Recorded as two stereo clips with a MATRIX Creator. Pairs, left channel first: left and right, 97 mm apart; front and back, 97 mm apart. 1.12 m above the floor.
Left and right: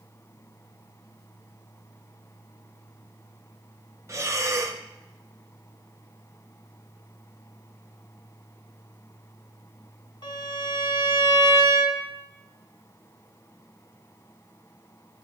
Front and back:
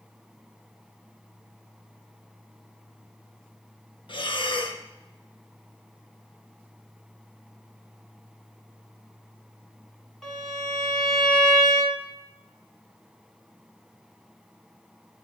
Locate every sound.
4.1 s breathing: 30° right, 0.7 m
10.2 s a violin: 90° left, 1.5 m